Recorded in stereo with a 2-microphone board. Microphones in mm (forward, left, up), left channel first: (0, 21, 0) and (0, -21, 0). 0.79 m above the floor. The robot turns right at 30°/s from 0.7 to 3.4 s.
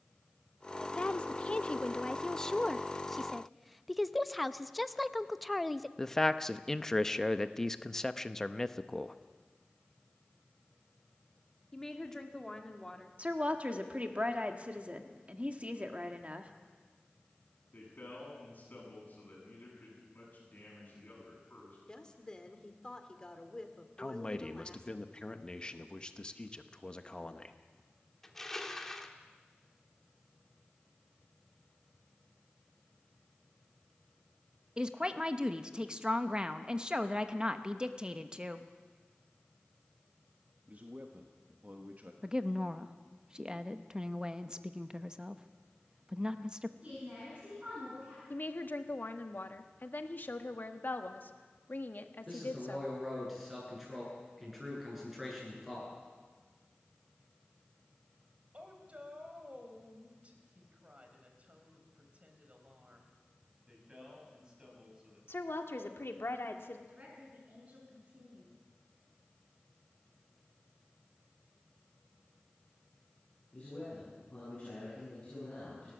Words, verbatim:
That is the pantry window, I feel sure, she said, because this house is just like Uncle Charlie's. The facts of interest show that these conceptions are mythical. He made her drink the wine and water. Sir Walter is a pretty bright-eyed citizen, and he sees it right enough. They fell and stumbled so that neither could much damage the other at first. Just then he thought he got a whiff of... How mighty must have been the parent nation of which this Egypt was a colony. It is quite my duty to take strong ground and show that I cannot be dictated to. There's a weapon upon which I... Forgive Nora, she added, turning away and speaking to herself. But not Mister He made her drink the wine and water, and then he showed her where the bell was, ringing it as this he did so. This is the royal road to self-control and true concentration of thought. Oh, don't! He cried in a tone of pretended alarm. They fell and stumbled so that... Sir Walter is a pretty bright-eyed citizen. Directly the angel continued. This weapon, upon which I reckon until now to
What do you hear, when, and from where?
1.0 s a woman speaking: 110° left, 0.6 m; by 5.9 s straight behind, 0.6 m
6.0 s a man speaking: 10° left (ahead or behind), 0.7 m
11.7 s a woman speaking: 10° left (ahead or behind), 1.9 m
13.2 s a woman speaking: 35° right (ahead or behind), 1.6 m
17.7 s a man speaking: 45° left (ahead or behind), 8.5 m
21.9 s a woman speaking: 20° left (ahead or behind), 2.0 m
24.0 s a man speaking: 20° left (ahead or behind), 1.0 m
28.2 s crushing: 10° left (ahead or behind), 1.3 m
34.8 s a woman speaking: 20° right (ahead or behind), 0.9 m
40.7 s a man speaking: 40° right (ahead or behind), 1.3 m
42.2 s a woman speaking: 20° right (ahead or behind), 0.8 m
46.8 s a woman speaking: 30° right (ahead or behind), 8.5 m
48.3 s a woman speaking: 50° left (ahead or behind), 1.3 m
52.3 s a man speaking: 5° right (ahead or behind), 9 m
58.5 s a woman speaking: 30° right (ahead or behind), 3.5 m
63.7 s a man speaking: 15° right (ahead or behind), 6.5 m
65.3 s a woman speaking: 70° left (ahead or behind), 1.7 m
66.9 s a woman speaking: 35° right (ahead or behind), 7 m
73.5 s a man speaking: 25° left (ahead or behind), 9 m